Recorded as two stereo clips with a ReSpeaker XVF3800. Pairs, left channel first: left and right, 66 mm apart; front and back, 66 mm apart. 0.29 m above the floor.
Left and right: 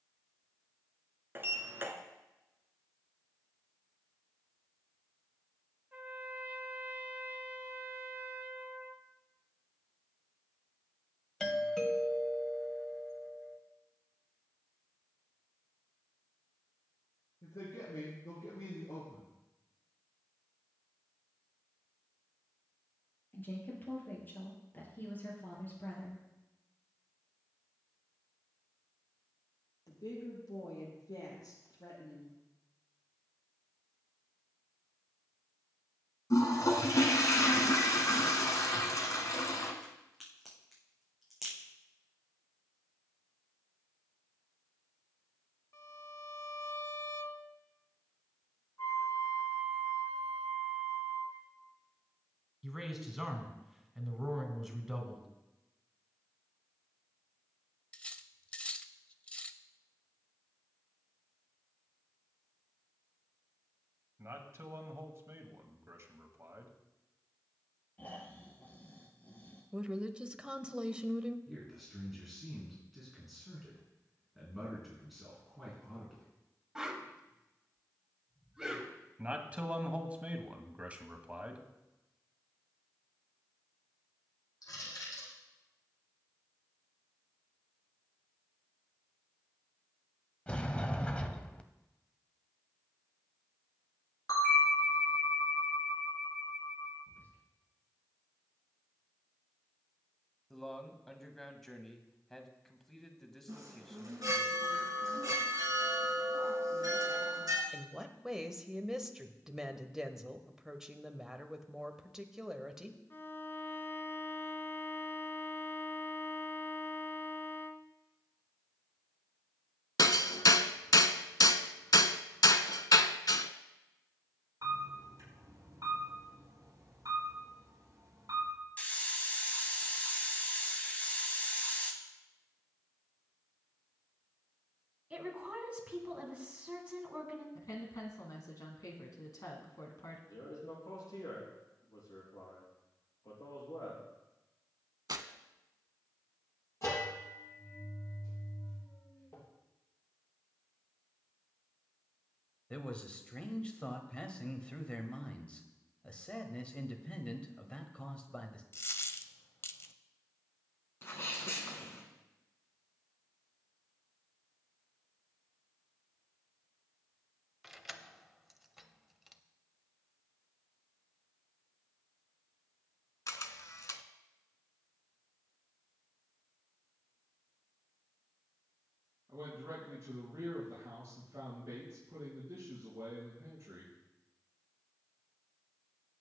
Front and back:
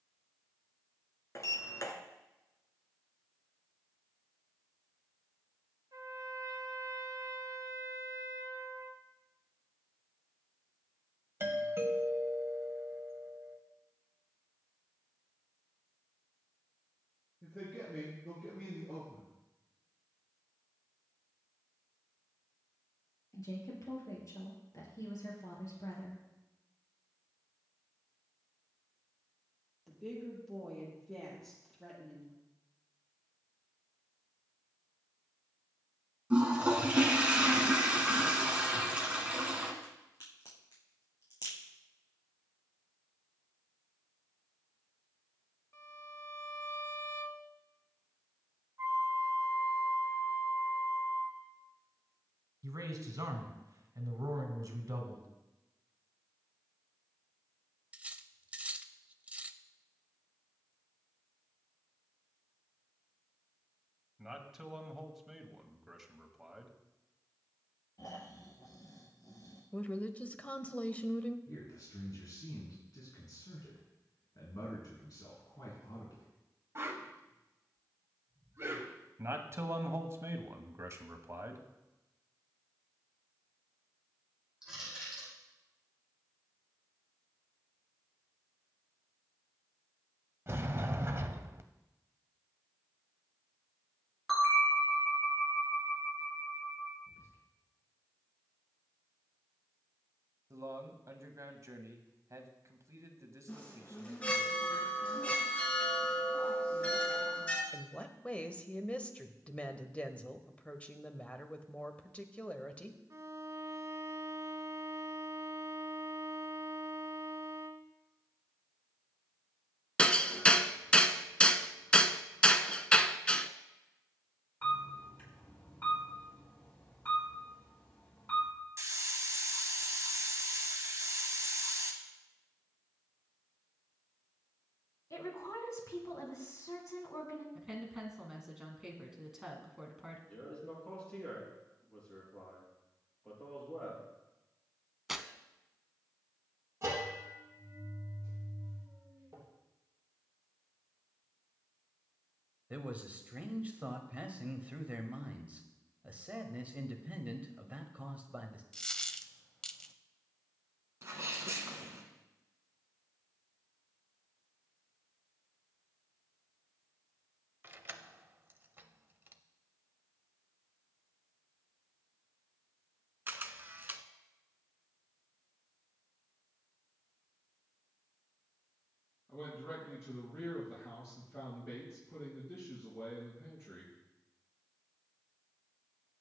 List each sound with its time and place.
1.4 s a sliding door: 35° right, 1.7 m
5.9 s a trumpet: 150° right, 1.8 m
11.4 s a doorbell: 165° left, 1.7 m
17.4 s a man speaking: 85° left, 4.5 m
23.3 s a woman speaking: 35° left, 5 m
29.9 s a woman speaking: 85° left, 6 m
36.3 s a toilet flushing: 110° left, 2 m
39.8 s a crack: straight ahead, 4.5 m
45.7 s a violin: 50° left, 0.7 m
48.8 s a flute: 130° left, 4.5 m
52.6 s a man speaking: 175° right, 2 m
57.9 s cutlery clinking: 140° left, 0.5 m
64.2 s a man speaking: 95° right, 1.9 m
68.0 s snoring: 30° left, 2.5 m
69.7 s a woman speaking: 35° right, 0.9 m
71.5 s a man speaking: straight ahead, 3.5 m
76.8 s a whoosh: 170° right, 2.0 m
79.2 s a man speaking: 150° right, 1.5 m
84.6 s crushing: 100° left, 8 m
90.5 s a sliding door: 155° left, 0.9 m
94.3 s a bell: 85° left, 4.5 m
97.1 s whispering: 40° left, 3.5 m
100.5 s a man speaking: 175° left, 1.6 m
103.5 s a chime: 65° right, 6 m
107.7 s a woman speaking: 20° right, 1.0 m
113.1 s a violin: 145° left, 0.6 m
120.0 s hammering: 75° left, 0.6 m
124.6 s a camera shutter: 60° right, 5.5 m
128.8 s a hiss: 150° left, 1.5 m
135.1 s a woman speaking: 25° right, 2.5 m
137.6 s a woman speaking: 100° left, 2.5 m
140.3 s a man speaking: 75° left, 6.5 m
145.1 s tearing paper: 95° right, 0.8 m
146.8 s a bell: 135° left, 3.5 m
152.7 s a man speaking: 140° left, 1.3 m
158.7 s a dropped coin: 75° left, 0.6 m
161.0 s a sneeze: 140° left, 2.5 m
167.6 s keys jangling: 175° right, 0.7 m
173.3 s a camera shutter: 125° left, 0.7 m
179.3 s a man speaking: 45° right, 4.5 m